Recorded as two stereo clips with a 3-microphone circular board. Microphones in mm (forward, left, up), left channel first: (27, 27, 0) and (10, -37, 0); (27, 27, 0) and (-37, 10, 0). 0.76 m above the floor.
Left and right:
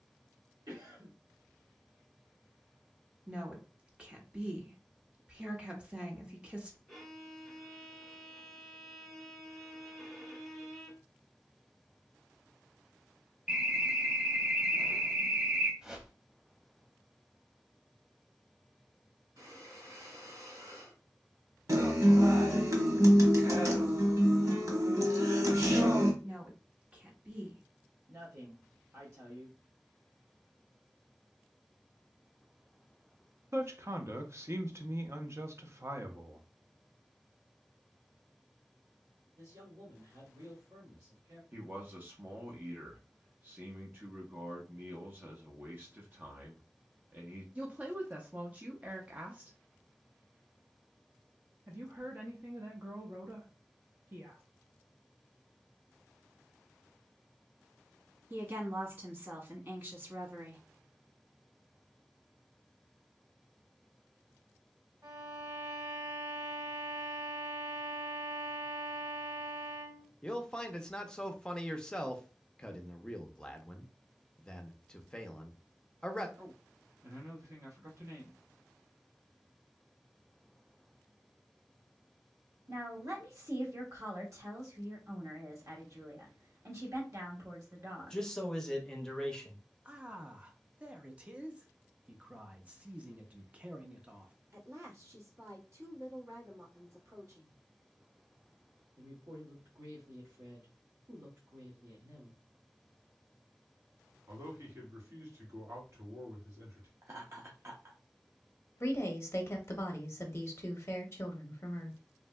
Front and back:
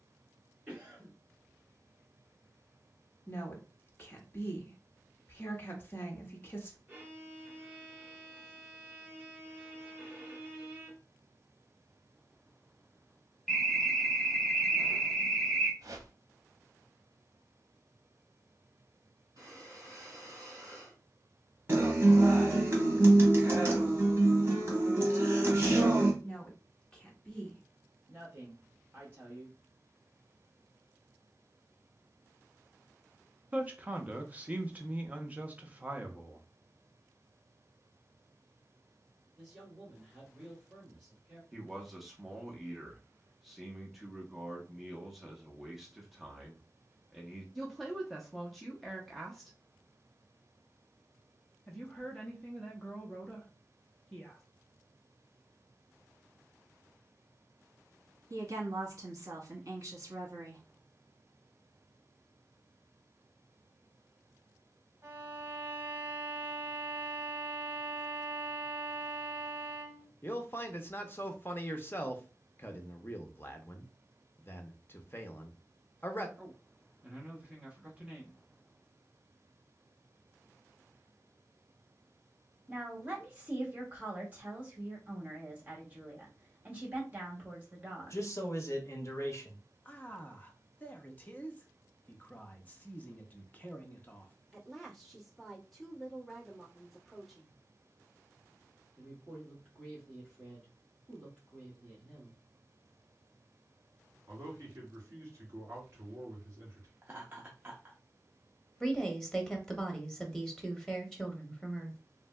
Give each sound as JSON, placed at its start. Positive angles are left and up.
{"t": 0.7, "sound": "a cough", "azimuth_deg": -100, "distance_m": 1.5}
{"t": 3.3, "sound": "a woman speaking", "azimuth_deg": -35, "distance_m": 0.9}
{"t": 6.9, "sound": "a violin", "azimuth_deg": 160, "distance_m": 1.1}
{"t": 13.5, "sound": "an alarm", "azimuth_deg": -70, "distance_m": 0.7}
{"t": 15.8, "sound": "a whoosh", "azimuth_deg": 180, "distance_m": 0.6}
{"t": 19.4, "sound": "breathing", "azimuth_deg": -130, "distance_m": 1.8}
{"t": 21.7, "sound": "a guitar", "azimuth_deg": -125, "distance_m": 1.0}
{"t": 26.2, "sound": "a woman speaking", "azimuth_deg": -50, "distance_m": 1.0}
{"t": 28.1, "sound": "a woman speaking", "azimuth_deg": -120, "distance_m": 0.8}
{"t": 33.5, "sound": "a man speaking", "azimuth_deg": -110, "distance_m": 0.6}
{"t": 39.4, "sound": "a man speaking", "azimuth_deg": -90, "distance_m": 1.9}
{"t": 41.5, "sound": "a man speaking", "azimuth_deg": -80, "distance_m": 0.8}
{"t": 47.5, "sound": "a woman speaking", "azimuth_deg": -70, "distance_m": 0.6}
{"t": 51.7, "sound": "a woman speaking", "azimuth_deg": -70, "distance_m": 0.7}
{"t": 58.3, "sound": "a woman speaking", "azimuth_deg": -150, "distance_m": 1.1}
{"t": 65.0, "sound": "a violin", "azimuth_deg": -120, "distance_m": 1.8}
{"t": 70.2, "sound": "a man speaking", "azimuth_deg": 5, "distance_m": 0.5}
{"t": 76.4, "sound": "a man speaking", "azimuth_deg": -100, "distance_m": 1.0}
{"t": 82.7, "sound": "a woman speaking", "azimuth_deg": -105, "distance_m": 1.3}
{"t": 88.1, "sound": "a man speaking", "azimuth_deg": -5, "distance_m": 0.8}
{"t": 89.8, "sound": "a man speaking", "azimuth_deg": -40, "distance_m": 0.6}
{"t": 94.5, "sound": "a woman speaking", "azimuth_deg": -75, "distance_m": 1.2}
{"t": 99.0, "sound": "a woman speaking", "azimuth_deg": -65, "distance_m": 1.2}
{"t": 104.3, "sound": "a man speaking", "azimuth_deg": -130, "distance_m": 1.7}
{"t": 107.0, "sound": "laughter", "azimuth_deg": -115, "distance_m": 0.5}
{"t": 108.8, "sound": "a woman speaking", "azimuth_deg": 95, "distance_m": 0.7}